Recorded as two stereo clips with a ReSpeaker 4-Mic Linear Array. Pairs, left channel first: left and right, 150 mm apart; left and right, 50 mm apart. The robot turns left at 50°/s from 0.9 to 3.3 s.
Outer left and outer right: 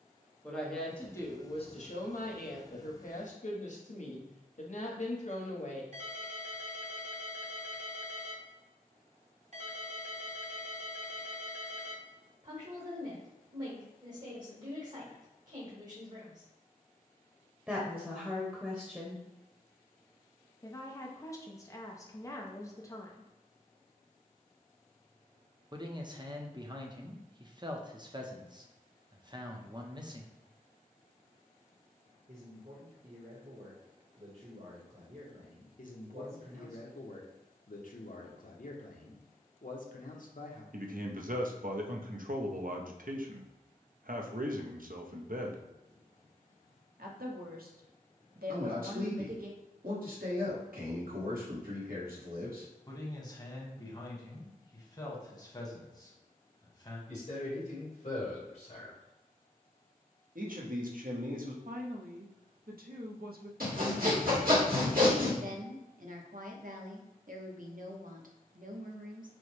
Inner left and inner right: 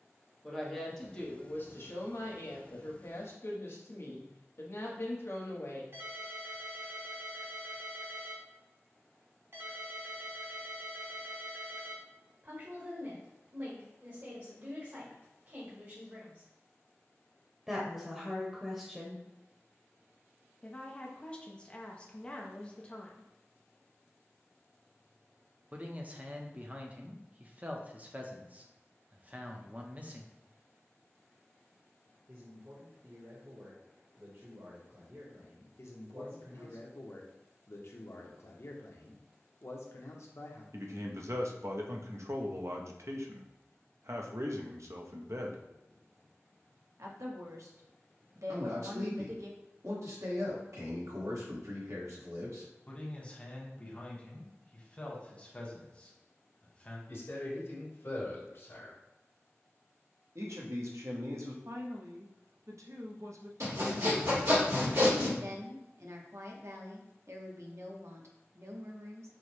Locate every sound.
0.4 s a woman speaking: 175° left, 1.0 m; by 5.8 s 55° left, 1.0 m
5.9 s a ringtone: 55° right (ahead or behind), 1.4 m
12.4 s a woman speaking: 60° right (ahead or behind), 1.5 m
17.7 s a woman speaking: 10° right (ahead or behind), 0.7 m
20.6 s a woman speaking: 20° left (ahead or behind), 0.5 m
25.7 s a man speaking: 30° right (ahead or behind), 0.7 m
32.3 s a man speaking: 60° right (ahead or behind), 1.2 m
35.8 s a man speaking: 65° left (ahead or behind), 0.9 m
40.7 s a man speaking: 70° right (ahead or behind), 0.7 m
47.0 s a woman speaking: 85° right, 0.9 m
48.5 s a man speaking: 75° right (ahead or behind), 1.4 m
52.9 s a man speaking: 25° left (ahead or behind), 1.3 m
57.1 s a man speaking: 50° left (ahead or behind), 1.8 m
60.4 s a man speaking: 65° right (ahead or behind), 1.0 m
61.6 s a woman speaking: 90° right, 0.8 m
63.6 s sawing: 80° right, 2 m
65.4 s a woman speaking: 65° right (ahead or behind), 0.8 m